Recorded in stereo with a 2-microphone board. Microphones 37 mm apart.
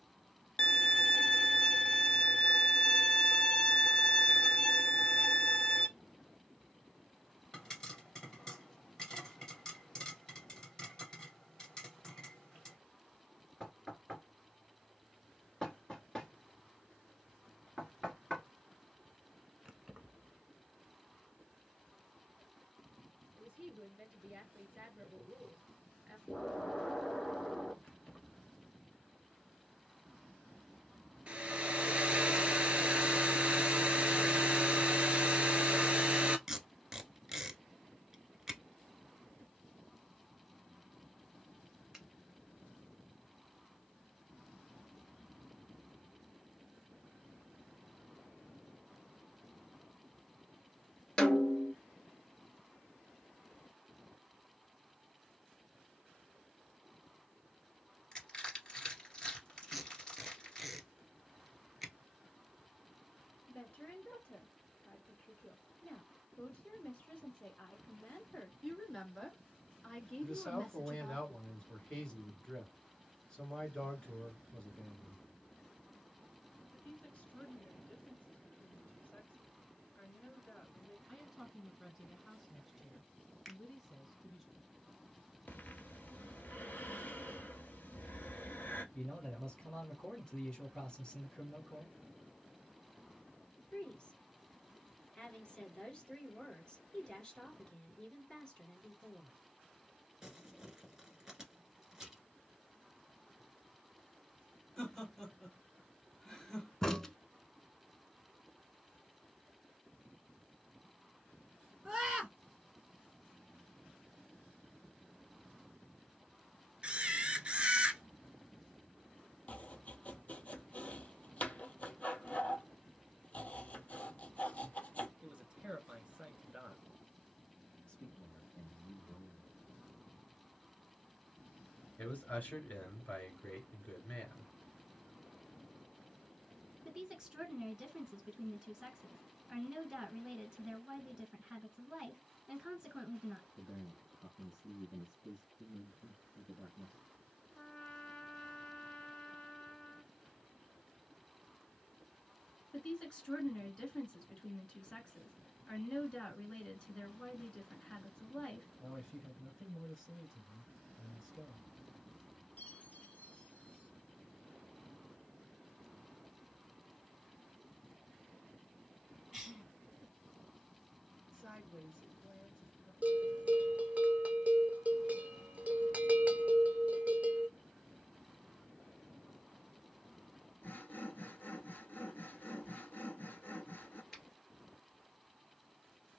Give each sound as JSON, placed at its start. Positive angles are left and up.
{"t": 0.6, "sound": "a violin", "side_deg": 25, "distance_m": 0.5}
{"t": 7.5, "sound": "a pop", "side_deg": 10, "distance_m": 2.5}
{"t": 13.6, "sound": "knocking", "side_deg": 5, "distance_m": 1.6}
{"t": 19.6, "sound": "keys jangling", "side_deg": -15, "distance_m": 0.8}
{"t": 23.4, "sound": "a woman speaking", "side_deg": -25, "distance_m": 2.0}
{"t": 26.3, "sound": "an explosion", "side_deg": 5, "distance_m": 0.7}
{"t": 27.8, "sound": "keys jangling", "side_deg": 25, "distance_m": 1.4}
{"t": 31.3, "sound": "a hair dryer", "side_deg": -35, "distance_m": 0.8}
{"t": 36.5, "sound": "tape being pulled", "side_deg": -10, "distance_m": 0.8}
{"t": 41.9, "sound": "a finger snap", "side_deg": -10, "distance_m": 1.4}
{"t": 51.2, "sound": "a snare drum", "side_deg": 25, "distance_m": 0.7}
{"t": 58.1, "sound": "crushing", "side_deg": 15, "distance_m": 2.5}
{"t": 59.7, "sound": "tape being pulled", "side_deg": -5, "distance_m": 0.7}
{"t": 63.5, "sound": "a woman speaking", "side_deg": 30, "distance_m": 1.3}
{"t": 68.6, "sound": "a woman speaking", "side_deg": 5, "distance_m": 1.6}
{"t": 70.2, "sound": "a man speaking", "side_deg": 15, "distance_m": 2.0}
{"t": 76.7, "sound": "a woman speaking", "side_deg": 40, "distance_m": 2.0}
{"t": 81.1, "sound": "a woman speaking", "side_deg": 0, "distance_m": 1.8}
{"t": 83.5, "sound": "a finger snap", "side_deg": 5, "distance_m": 0.9}
{"t": 85.5, "sound": "breathing", "side_deg": 50, "distance_m": 1.4}
{"t": 88.9, "sound": "a man speaking", "side_deg": 15, "distance_m": 2.0}
{"t": 93.7, "sound": "a woman speaking", "side_deg": 20, "distance_m": 2.5}
{"t": 100.2, "sound": "crumpling", "side_deg": -15, "distance_m": 1.5}
{"t": 104.8, "sound": "laughter", "side_deg": 10, "distance_m": 2.0}
{"t": 106.8, "sound": "a crack", "side_deg": 15, "distance_m": 0.6}
{"t": 111.8, "sound": "a scream", "side_deg": -20, "distance_m": 1.9}
{"t": 116.8, "sound": "a camera shutter", "side_deg": -35, "distance_m": 0.6}
{"t": 119.5, "sound": "chopping", "side_deg": 40, "distance_m": 0.6}
{"t": 125.2, "sound": "a man speaking", "side_deg": -30, "distance_m": 1.4}
{"t": 127.9, "sound": "a man speaking", "side_deg": 25, "distance_m": 2.0}
{"t": 132.0, "sound": "a man speaking", "side_deg": 40, "distance_m": 1.7}
{"t": 136.8, "sound": "a woman speaking", "side_deg": -20, "distance_m": 1.6}
{"t": 143.6, "sound": "a man speaking", "side_deg": -15, "distance_m": 1.5}
{"t": 147.5, "sound": "a trumpet", "side_deg": 20, "distance_m": 0.7}
{"t": 152.7, "sound": "a woman speaking", "side_deg": 25, "distance_m": 1.8}
{"t": 158.8, "sound": "a man speaking", "side_deg": -10, "distance_m": 2.0}
{"t": 162.6, "sound": "a chime", "side_deg": 35, "distance_m": 1.9}
{"t": 169.3, "sound": "a cough", "side_deg": 0, "distance_m": 1.6}
{"t": 171.3, "sound": "a woman speaking", "side_deg": 0, "distance_m": 1.9}
{"t": 173.0, "sound": "a bell", "side_deg": -45, "distance_m": 0.5}
{"t": 180.6, "sound": "sawing", "side_deg": 60, "distance_m": 0.8}
{"t": 184.1, "sound": "a finger snap", "side_deg": 5, "distance_m": 1.8}